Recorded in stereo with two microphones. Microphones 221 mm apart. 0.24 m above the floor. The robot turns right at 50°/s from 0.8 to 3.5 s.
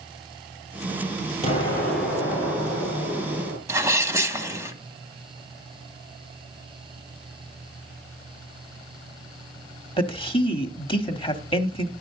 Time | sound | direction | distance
1.4 | an explosion | 150° left | 5.5 m
3.7 | a sneeze | 10° right (ahead or behind) | 1.4 m
10.0 | a man speaking | 25° left (ahead or behind) | 1.0 m